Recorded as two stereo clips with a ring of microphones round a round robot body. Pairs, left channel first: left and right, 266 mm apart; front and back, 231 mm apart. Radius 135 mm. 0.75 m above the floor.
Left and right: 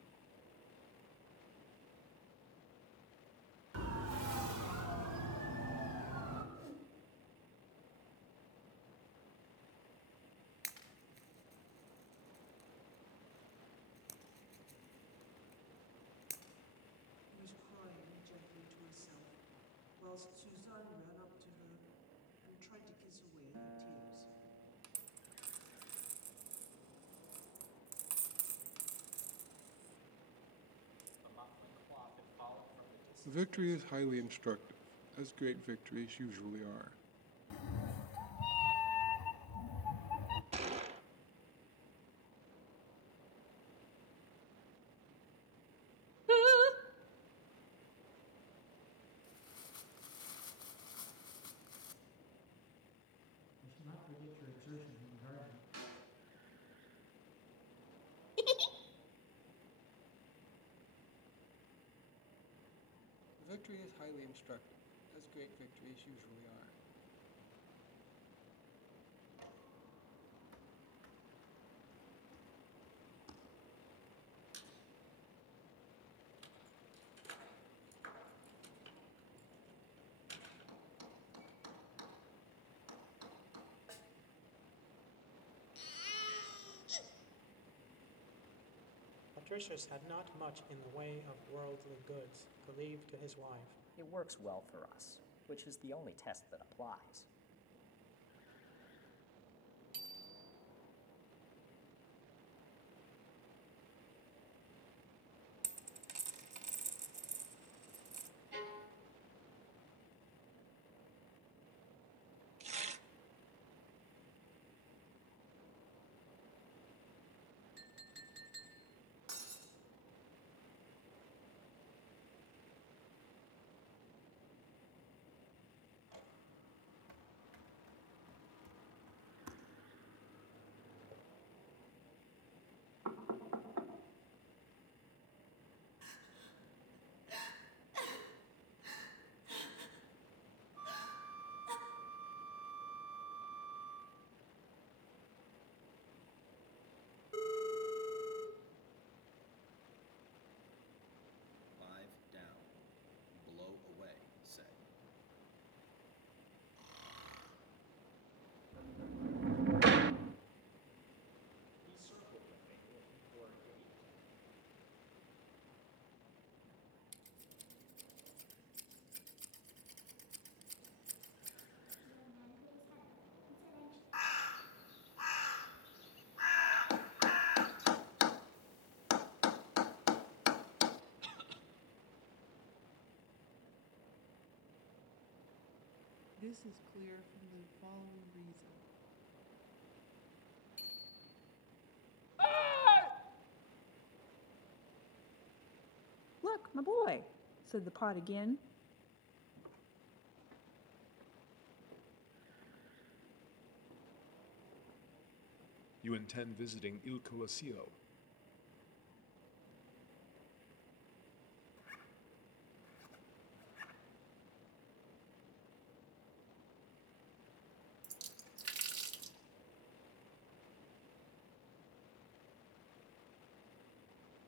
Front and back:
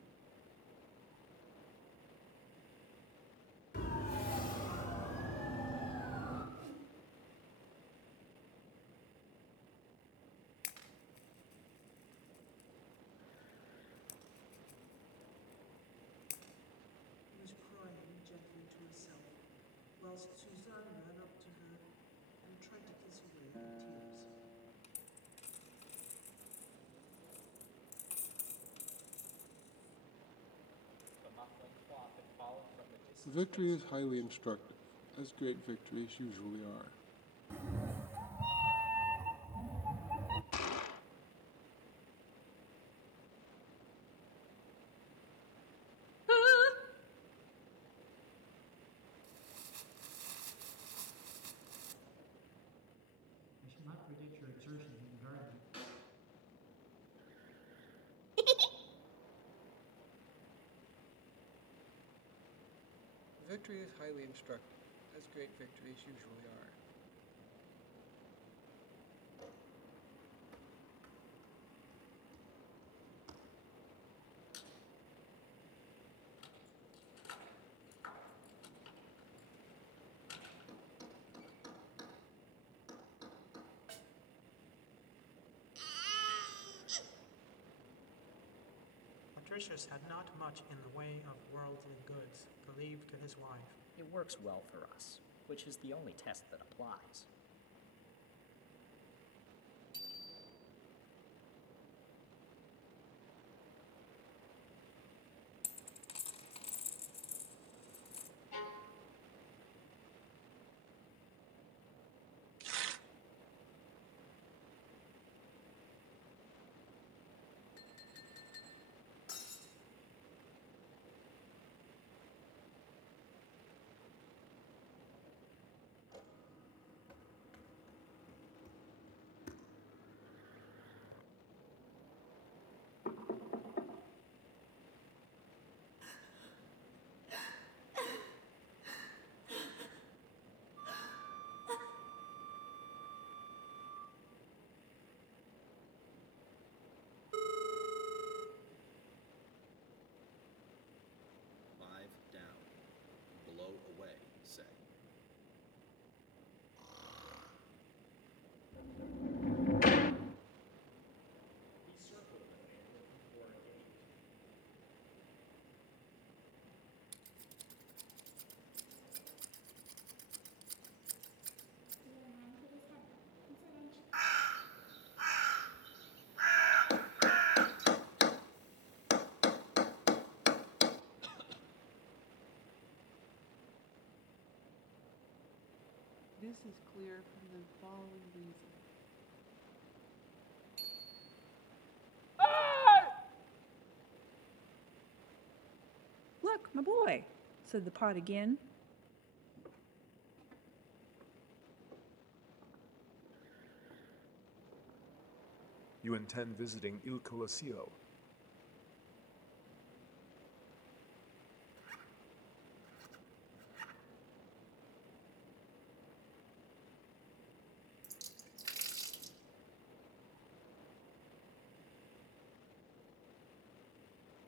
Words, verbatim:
Gently to herself, whilst Suzanne ran up to her and tried to kiss away her tears. The victory is highly instructive, as great victories usually are. Victory is highly instructive, as great victories usually are. Patricius had not much in the way of worldly goods to leave to his wife. It works well for us, which is the only test that applies. Away, say. We circled the thing looking for an eight. This is clear from the following reason. Ah! Look, my boy, said the pot again. You intend visiting Il Colosseo?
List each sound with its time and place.
3.7 s a siren: 55° right, 3.5 m; by 6.4 s 100° right, 5.5 m
6.5 s a whoosh: 170° right, 4 m
10.6 s a pop: 10° right, 4.5 m
17.3 s a woman speaking: 50° right, 7.5 m
23.5 s a guitar: 85° right, 1.2 m
24.8 s a dropped coin: 70° right, 0.9 m
31.2 s a man speaking: 120° right, 3.5 m
33.2 s a man speaking: 55° right, 0.6 m
37.5 s a cat meowing: 100° left, 0.5 m
40.5 s a gunshot: 20° right, 0.6 m
46.3 s singing: 30° right, 0.6 m
49.2 s tearing paper: 165° left, 3 m
53.6 s a man speaking: 170° left, 8 m
55.7 s a snare drum: 95° right, 9 m
58.4 s a giggle: 165° left, 1.2 m
63.4 s a man speaking: 155° left, 1.3 m
69.4 s footsteps: 105° right, 3.5 m; by 74.2 s 165° right, 7.5 m
74.5 s a squeak: 40° right, 6 m
80.7 s a thud: 100° right, 5 m
83.9 s a snare drum: 170° right, 2.5 m
85.8 s a baby crying: 160° left, 3 m
89.4 s a man speaking: 20° right, 2.0 m
94.0 s a man speaking: 10° left, 0.9 m
99.9 s a bicycle bell: 100° right, 4.5 m
105.6 s a dropped coin: 45° right, 0.6 m
108.5 s a violin: 35° right, 3.5 m
112.6 s tearing paper: 155° right, 0.6 m
117.8 s a clink: 40° right, 9 m
119.3 s breaking glass: 60° right, 6.5 m
126.1 s footsteps: 105° right, 5 m; by 131.2 s 30° right, 3 m
133.1 s knocking: 60° right, 2.5 m
136.0 s crying: 115° right, 4 m
140.8 s a flute: 110° right, 1.5 m
147.3 s a phone ringing: 170° left, 2.5 m
151.8 s a man speaking: 140° right, 1.9 m
156.8 s snoring: 105° right, 3.5 m
158.7 s a sliding door: 50° right, 0.7 m
161.9 s a man speaking: 60° right, 8.5 m
167.1 s scissors: 155° right, 3 m
172.1 s a woman speaking: 120° right, 8 m
174.1 s a bird: 155° left, 1.6 m
176.9 s a thud: 45° left, 0.6 m
181.2 s a cough: 105° right, 3 m
186.4 s a woman speaking: 80° right, 1.1 m
190.8 s a bicycle bell: 175° right, 9 m
192.4 s a scream: 75° left, 0.6 m
196.4 s a woman speaking: 155° left, 0.5 m
199.6 s footsteps: 120° right, 2.5 m; by 205.7 s 160° right, 8 m
206.0 s a man speaking: 70° left, 0.7 m
211.8 s a zipper: 175° left, 1.9 m
218.0 s a splash: 105° right, 1.7 m